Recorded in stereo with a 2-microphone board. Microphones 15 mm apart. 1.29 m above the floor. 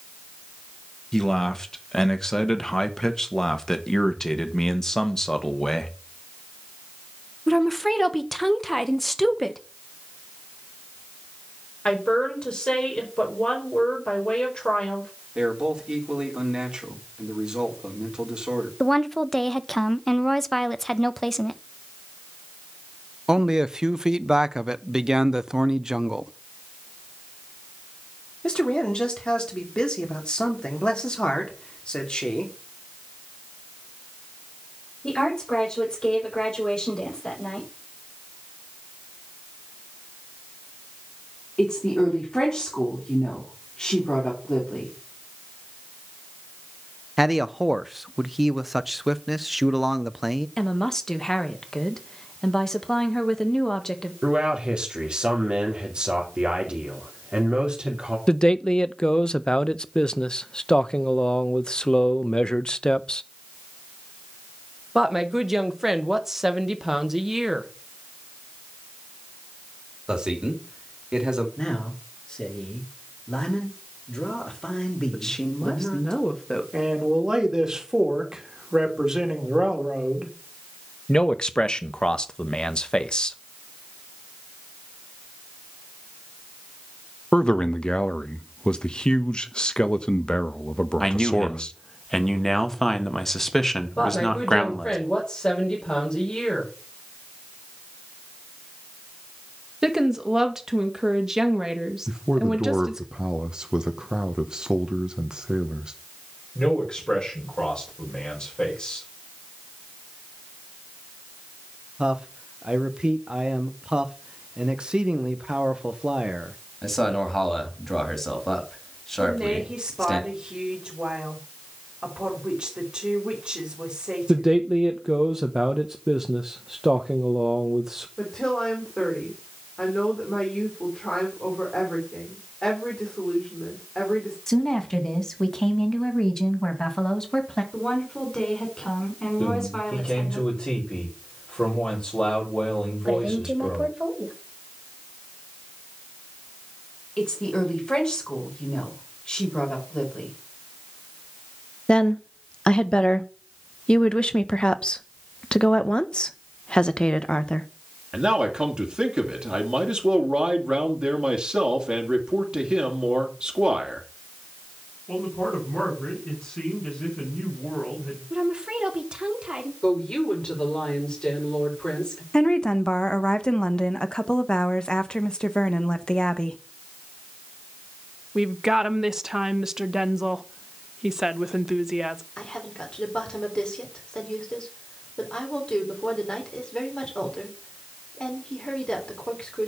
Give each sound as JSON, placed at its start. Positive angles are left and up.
{"t": 1.1, "sound": "a man speaking", "side_deg": 35, "distance_m": 1.4}
{"t": 7.5, "sound": "a woman speaking", "side_deg": 5, "distance_m": 1.3}
{"t": 11.8, "sound": "a woman speaking", "side_deg": 70, "distance_m": 4.5}
{"t": 15.3, "sound": "a man speaking", "side_deg": -55, "distance_m": 3.5}
{"t": 18.8, "sound": "a woman speaking", "side_deg": 20, "distance_m": 0.7}
{"t": 23.3, "sound": "a man speaking", "side_deg": -45, "distance_m": 0.6}
{"t": 28.4, "sound": "a man speaking", "side_deg": 75, "distance_m": 2.5}
{"t": 35.0, "sound": "a woman speaking", "side_deg": 50, "distance_m": 5.0}
{"t": 41.6, "sound": "a woman speaking", "side_deg": 50, "distance_m": 4.0}
{"t": 47.2, "sound": "a man speaking", "side_deg": -15, "distance_m": 0.5}
{"t": 50.6, "sound": "a woman speaking", "side_deg": 25, "distance_m": 1.5}
{"t": 54.2, "sound": "a man speaking", "side_deg": -85, "distance_m": 3.0}
{"t": 58.3, "sound": "a man speaking", "side_deg": 65, "distance_m": 0.6}
{"t": 65.0, "sound": "a woman speaking", "side_deg": -25, "distance_m": 1.3}
{"t": 70.1, "sound": "a man speaking", "side_deg": -65, "distance_m": 2.5}
{"t": 71.6, "sound": "a man speaking", "side_deg": 55, "distance_m": 3.5}
{"t": 75.1, "sound": "a woman speaking", "side_deg": 25, "distance_m": 1.8}
{"t": 76.7, "sound": "a man speaking", "side_deg": -40, "distance_m": 3.0}
{"t": 81.1, "sound": "a man speaking", "side_deg": 70, "distance_m": 1.0}
{"t": 87.3, "sound": "a man speaking", "side_deg": 80, "distance_m": 1.0}
{"t": 91.0, "sound": "a man speaking", "side_deg": 15, "distance_m": 1.5}
{"t": 94.0, "sound": "a woman speaking", "side_deg": 65, "distance_m": 5.0}
{"t": 99.8, "sound": "a woman speaking", "side_deg": -25, "distance_m": 1.9}
{"t": 102.1, "sound": "a man speaking", "side_deg": -60, "distance_m": 1.2}
{"t": 106.5, "sound": "a man speaking", "side_deg": 60, "distance_m": 5.0}
{"t": 112.0, "sound": "a man speaking", "side_deg": -70, "distance_m": 0.9}
{"t": 116.8, "sound": "a man speaking", "side_deg": 15, "distance_m": 2.5}
{"t": 119.2, "sound": "a woman speaking", "side_deg": -75, "distance_m": 3.5}
{"t": 124.3, "sound": "a man speaking", "side_deg": -25, "distance_m": 0.8}
{"t": 128.2, "sound": "a woman speaking", "side_deg": 40, "distance_m": 3.5}
{"t": 134.5, "sound": "a woman speaking", "side_deg": 40, "distance_m": 2.0}
{"t": 137.7, "sound": "a woman speaking", "side_deg": 35, "distance_m": 4.0}
{"t": 139.4, "sound": "a man speaking", "side_deg": 70, "distance_m": 5.0}
{"t": 143.1, "sound": "a woman speaking", "side_deg": -35, "distance_m": 3.0}
{"t": 147.2, "sound": "a woman speaking", "side_deg": 65, "distance_m": 5.0}
{"t": 151.9, "sound": "a woman speaking", "side_deg": 85, "distance_m": 1.0}
{"t": 158.1, "sound": "a man speaking", "side_deg": -70, "distance_m": 2.5}
{"t": 165.1, "sound": "a man speaking", "side_deg": 85, "distance_m": 5.5}
{"t": 168.3, "sound": "a woman speaking", "side_deg": -75, "distance_m": 3.0}
{"t": 169.8, "sound": "a woman speaking", "side_deg": 60, "distance_m": 6.0}
{"t": 172.3, "sound": "a woman speaking", "side_deg": 60, "distance_m": 0.9}
{"t": 178.3, "sound": "a woman speaking", "side_deg": -35, "distance_m": 0.8}
{"t": 182.4, "sound": "a woman speaking", "side_deg": 60, "distance_m": 4.0}